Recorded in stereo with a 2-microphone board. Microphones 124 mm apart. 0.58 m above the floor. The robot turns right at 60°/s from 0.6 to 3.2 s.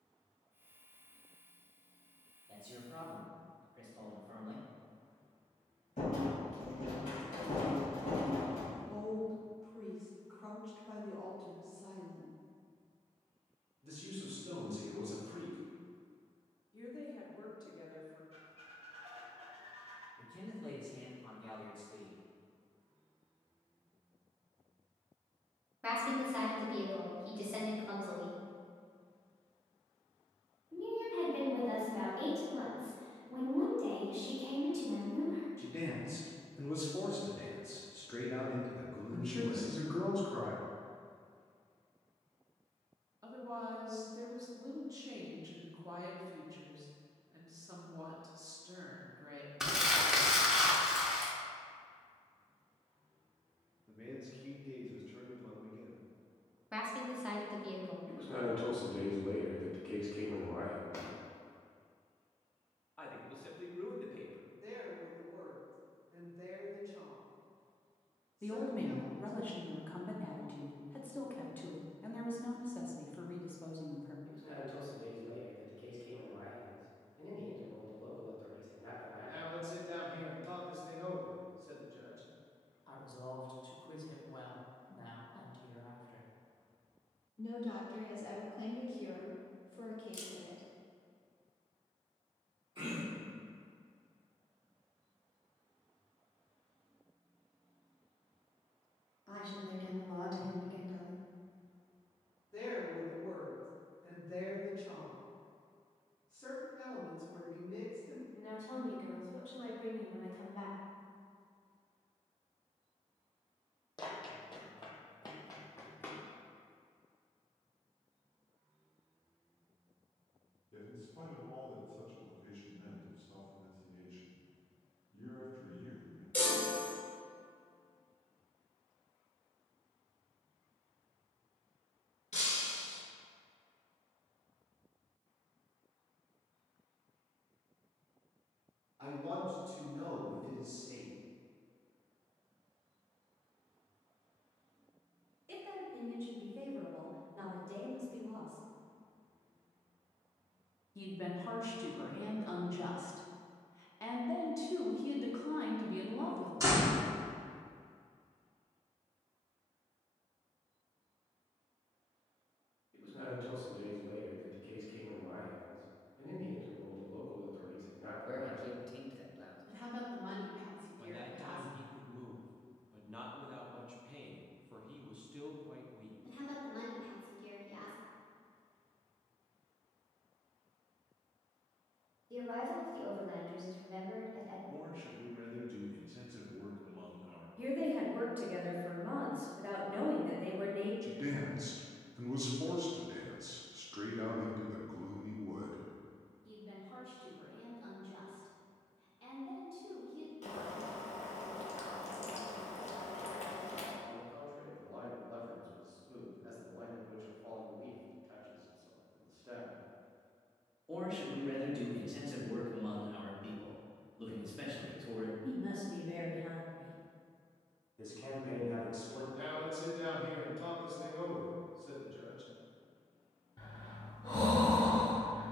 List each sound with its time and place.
2.5 s a man speaking: 105° right, 1.5 m; by 4.7 s 60° right, 1.5 m
6.0 s a rattle: 80° left, 2.0 m
8.7 s a woman speaking: centre (ahead or behind), 1.6 m
13.8 s a man speaking: 60° right (ahead or behind), 1.4 m
16.7 s a woman speaking: 35° left (ahead or behind), 0.8 m
18.3 s a squeak: 55° right (ahead or behind), 0.6 m
20.2 s a man speaking: 40° left (ahead or behind), 1.5 m
25.8 s a woman speaking: 15° right (ahead or behind), 1.3 m
30.7 s a woman speaking: 25° right (ahead or behind), 1.5 m
35.6 s a man speaking: 20° left (ahead or behind), 0.6 m
39.1 s a man speaking: 5° left (ahead or behind), 1.0 m
43.2 s a woman speaking: 30° right (ahead or behind), 0.6 m
49.6 s crumpling: 5° right (ahead or behind), 0.7 m
53.9 s a man speaking: 10° right (ahead or behind), 0.7 m
56.7 s a woman speaking: 10° right (ahead or behind), 0.6 m
58.1 s a man speaking: 10° left (ahead or behind), 0.9 m
60.9 s a drawer: 20° left (ahead or behind), 0.6 m
63.0 s a man speaking: 10° left (ahead or behind), 0.7 m
64.6 s a woman speaking: 25° right (ahead or behind), 0.8 m
68.4 s a woman speaking: 15° left (ahead or behind), 0.6 m
74.2 s a man speaking: 40° left (ahead or behind), 2.0 m
79.2 s a man speaking: 25° right (ahead or behind), 1.0 m
82.9 s a woman speaking: 35° left (ahead or behind), 0.8 m
87.4 s a woman speaking: 40° left (ahead or behind), 1.3 m
90.1 s a camera shutter: 80° left, 0.8 m
92.8 s throat clearing: 45° right (ahead or behind), 1.6 m
99.3 s a woman speaking: 35° left (ahead or behind), 1.2 m
102.5 s a woman speaking: 30° left (ahead or behind), 1.4 m
108.3 s a woman speaking: 70° left (ahead or behind), 1.9 m
114.0 s running footsteps: 35° left (ahead or behind), 0.9 m; by 116.2 s 15° left (ahead or behind), 1.1 m
120.7 s a man speaking: 55° left (ahead or behind), 1.5 m
126.3 s a chime: 15° left (ahead or behind), 1.0 m
132.3 s breaking glass: 70° left (ahead or behind), 1.2 m
139.0 s a man speaking: 50° right (ahead or behind), 1.7 m
145.5 s a woman speaking: 20° right (ahead or behind), 1.2 m
150.9 s a woman speaking: 25° left (ahead or behind), 0.7 m
156.6 s a door slam: 25° right (ahead or behind), 0.8 m
162.9 s a man speaking: 55° left (ahead or behind), 1.6 m
168.2 s a man speaking: 5° left (ahead or behind), 0.6 m
169.7 s a woman speaking: 15° right (ahead or behind), 1.0 m
171.0 s a man speaking: 10° right (ahead or behind), 0.6 m
176.2 s a woman speaking: 40° left (ahead or behind), 1.2 m
182.3 s a woman speaking: 35° right (ahead or behind), 1.1 m
184.7 s a man speaking: 20° right (ahead or behind), 0.6 m
187.6 s a woman speaking: 15° right (ahead or behind), 0.7 m
191.0 s a man speaking: 30° right (ahead or behind), 0.6 m
196.4 s a woman speaking: 50° left (ahead or behind), 1.7 m
200.4 s boiling: 65° left (ahead or behind), 0.6 m
204.0 s a man speaking: 30° right (ahead or behind), 1.1 m
210.9 s a man speaking: 5° right (ahead or behind), 1.0 m
215.4 s a woman speaking: 15° left (ahead or behind), 1.0 m
218.0 s a man speaking: 35° left (ahead or behind), 1.4 m
219.3 s a man speaking: centre (ahead or behind), 1.6 m
223.6 s breathing: 35° left (ahead or behind), 1.0 m